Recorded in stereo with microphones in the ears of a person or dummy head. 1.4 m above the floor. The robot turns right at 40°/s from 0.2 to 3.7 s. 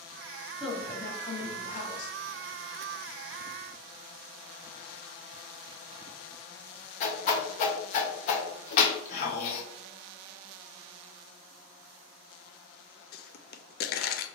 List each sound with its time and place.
0.6 s a woman speaking: straight ahead, 1.4 m; by 2.1 s 60° left, 1.4 m
7.0 s a whoosh: 45° left (ahead or behind), 1.0 m
13.1 s a pop: 45° left (ahead or behind), 0.5 m